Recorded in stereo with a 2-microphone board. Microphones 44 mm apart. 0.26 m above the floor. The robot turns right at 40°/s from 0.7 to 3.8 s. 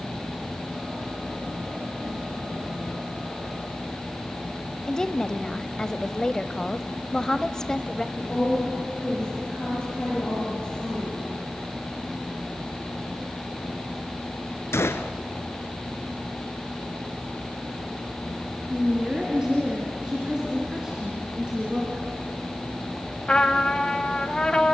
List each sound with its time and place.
4.9 s a woman speaking: 15° left (ahead or behind), 1.0 m
8.2 s a woman speaking: 20° left (ahead or behind), 8.5 m
14.7 s a gunshot: 80° left, 1.2 m
18.6 s a woman speaking: 15° right (ahead or behind), 4 m
23.3 s a trumpet: 20° left (ahead or behind), 1.0 m